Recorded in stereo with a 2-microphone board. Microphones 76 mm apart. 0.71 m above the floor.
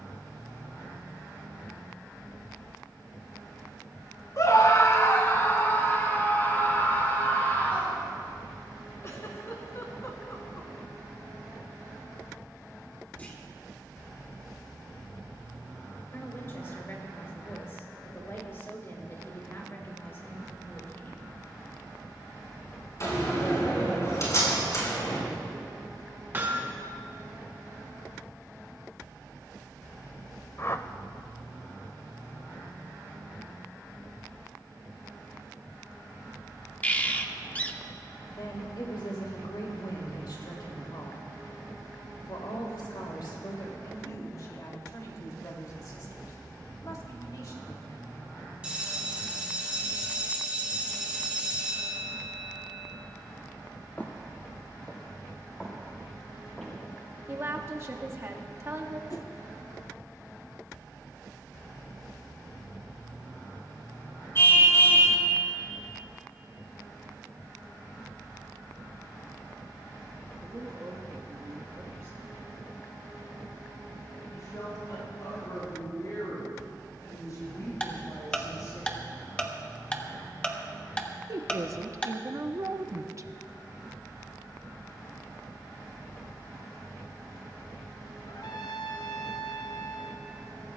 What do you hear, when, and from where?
4.4 s a scream: 40° left (ahead or behind), 0.9 m; by 8.0 s 30° left (ahead or behind), 5 m
9.0 s a giggle: 40° left (ahead or behind), 2 m
13.2 s a clunk: 20° left (ahead or behind), 2 m
16.1 s a woman speaking: 35° left (ahead or behind), 3 m
23.0 s a door slam: 45° left (ahead or behind), 5 m
26.3 s hammering: 30° right (ahead or behind), 1.7 m
30.6 s a whoosh: 40° left (ahead or behind), 0.5 m
36.8 s a bird: 20° left (ahead or behind), 0.7 m
38.3 s a woman speaking: 75° left (ahead or behind), 3.5 m
43.8 s a woman speaking: 55° left (ahead or behind), 2.5 m
48.6 s a bell: 15° right (ahead or behind), 3.5 m
54.0 s footsteps: 25° left (ahead or behind), 0.8 m; by 56.7 s 5° left (ahead or behind), 4.5 m
57.3 s a woman speaking: 40° right (ahead or behind), 1.3 m
59.1 s a whoosh: 55° left (ahead or behind), 0.7 m
64.3 s a car horn: 35° left (ahead or behind), 3 m
70.4 s a woman speaking: 40° right (ahead or behind), 1.2 m
74.3 s a woman speaking: 55° left (ahead or behind), 5.5 m
77.8 s ticking: 15° left (ahead or behind), 1.0 m
81.3 s a woman speaking: 45° right (ahead or behind), 0.7 m
88.3 s a trumpet: 70° left (ahead or behind), 1.0 m